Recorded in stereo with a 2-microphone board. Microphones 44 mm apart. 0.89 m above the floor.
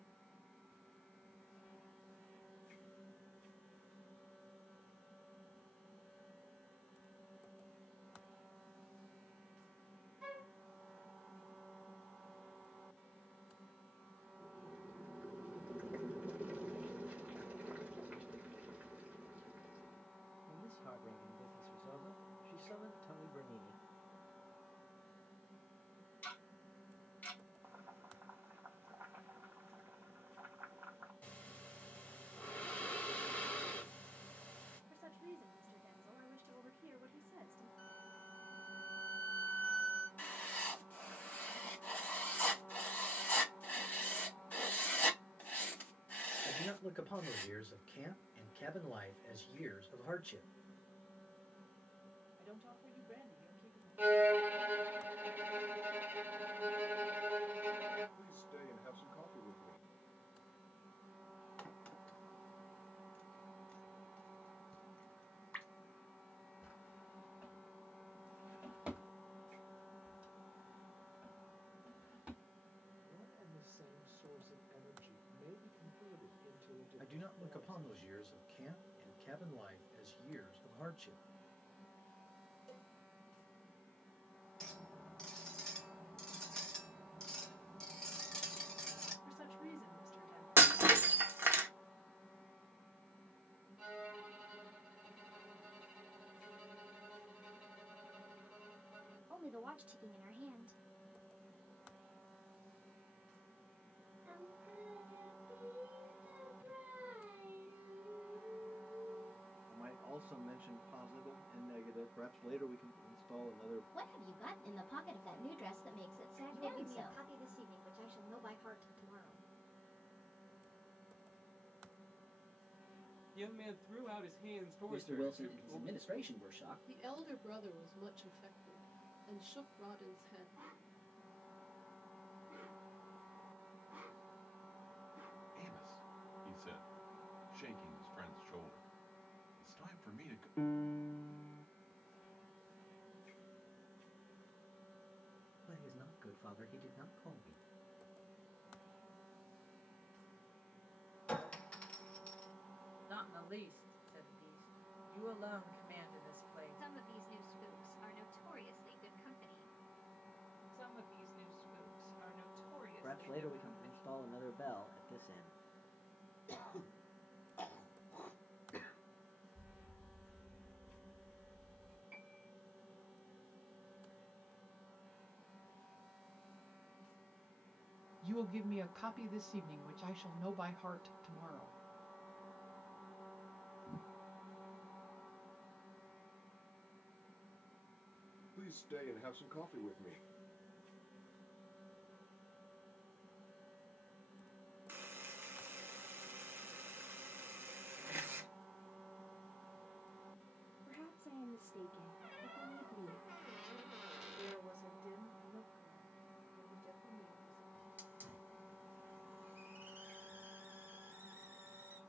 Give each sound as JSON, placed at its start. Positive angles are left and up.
{"t": 10.2, "sound": "a flute", "side_deg": -15, "distance_m": 0.7}
{"t": 14.4, "sound": "boiling", "side_deg": -35, "distance_m": 0.9}
{"t": 20.5, "sound": "a man speaking", "side_deg": 30, "distance_m": 0.9}
{"t": 26.2, "sound": "ticking", "side_deg": 40, "distance_m": 1.3}
{"t": 27.6, "sound": "boiling", "side_deg": -60, "distance_m": 0.8}
{"t": 31.2, "sound": "breathing", "side_deg": 40, "distance_m": 0.8}
{"t": 34.9, "sound": "a woman speaking", "side_deg": -60, "distance_m": 0.7}
{"t": 37.8, "sound": "a violin", "side_deg": 15, "distance_m": 1.3}
{"t": 40.2, "sound": "writing", "side_deg": 40, "distance_m": 1.1}
{"t": 46.5, "sound": "a man speaking", "side_deg": 30, "distance_m": 0.9}
{"t": 52.4, "sound": "a woman speaking", "side_deg": -30, "distance_m": 1.3}
{"t": 54.0, "sound": "a violin", "side_deg": -50, "distance_m": 0.6}
{"t": 58.2, "sound": "a man speaking", "side_deg": 45, "distance_m": 0.9}
{"t": 61.6, "sound": "a crack", "side_deg": 35, "distance_m": 1.0}
{"t": 66.6, "sound": "a drawer", "side_deg": -30, "distance_m": 1.4}
{"t": 73.0, "sound": "a woman speaking", "side_deg": -55, "distance_m": 0.9}
{"t": 77.0, "sound": "a man speaking", "side_deg": 10, "distance_m": 0.7}
{"t": 82.7, "sound": "a cowbell", "side_deg": 5, "distance_m": 1.0}
{"t": 84.6, "sound": "a clink", "side_deg": 15, "distance_m": 0.8}
{"t": 89.2, "sound": "a woman speaking", "side_deg": -10, "distance_m": 1.1}
{"t": 90.6, "sound": "breaking glass", "side_deg": -65, "distance_m": 0.8}
{"t": 93.8, "sound": "a violin", "side_deg": -10, "distance_m": 1.3}
{"t": 99.3, "sound": "a woman speaking", "side_deg": -30, "distance_m": 0.8}
{"t": 104.2, "sound": "singing", "side_deg": -40, "distance_m": 0.6}
{"t": 109.7, "sound": "a man speaking", "side_deg": -35, "distance_m": 0.8}
{"t": 112.2, "sound": "a man speaking", "side_deg": 5, "distance_m": 0.7}
{"t": 113.9, "sound": "a woman speaking", "side_deg": 15, "distance_m": 0.8}
{"t": 116.5, "sound": "a woman speaking", "side_deg": -25, "distance_m": 1.3}
{"t": 123.3, "sound": "a man speaking", "side_deg": -10, "distance_m": 0.8}
{"t": 124.9, "sound": "a man speaking", "side_deg": -25, "distance_m": 0.8}
{"t": 126.9, "sound": "a woman speaking", "side_deg": -15, "distance_m": 0.9}
{"t": 130.6, "sound": "a whoosh", "side_deg": -35, "distance_m": 1.0}
{"t": 135.6, "sound": "a man speaking", "side_deg": 10, "distance_m": 1.2}
{"t": 140.6, "sound": "a piano", "side_deg": 35, "distance_m": 0.5}
{"t": 145.7, "sound": "a man speaking", "side_deg": 30, "distance_m": 1.0}
{"t": 151.3, "sound": "a clink", "side_deg": 30, "distance_m": 0.5}
{"t": 153.1, "sound": "a woman speaking", "side_deg": -45, "distance_m": 1.0}
{"t": 156.8, "sound": "a woman speaking", "side_deg": 40, "distance_m": 1.4}
{"t": 160.7, "sound": "a woman speaking", "side_deg": 15, "distance_m": 1.2}
{"t": 163.0, "sound": "a man speaking", "side_deg": 50, "distance_m": 0.5}
{"t": 166.5, "sound": "throat clearing", "side_deg": 45, "distance_m": 0.6}
{"t": 169.6, "sound": "an explosion", "side_deg": -50, "distance_m": 0.7}
{"t": 172.1, "sound": "a piano", "side_deg": -25, "distance_m": 1.6}
{"t": 178.2, "sound": "a woman speaking", "side_deg": -10, "distance_m": 0.7}
{"t": 183.9, "sound": "a thud", "side_deg": -5, "distance_m": 1.2}
{"t": 188.6, "sound": "a man speaking", "side_deg": 40, "distance_m": 0.7}
{"t": 194.9, "sound": "a buzzer", "side_deg": -60, "distance_m": 0.6}
{"t": 200.9, "sound": "a woman speaking", "side_deg": 40, "distance_m": 0.6}
{"t": 202.2, "sound": "a squeak", "side_deg": -10, "distance_m": 1.2}
{"t": 204.4, "sound": "a woman speaking", "side_deg": -55, "distance_m": 1.0}
{"t": 207.8, "sound": "a hiss", "side_deg": -50, "distance_m": 1.1}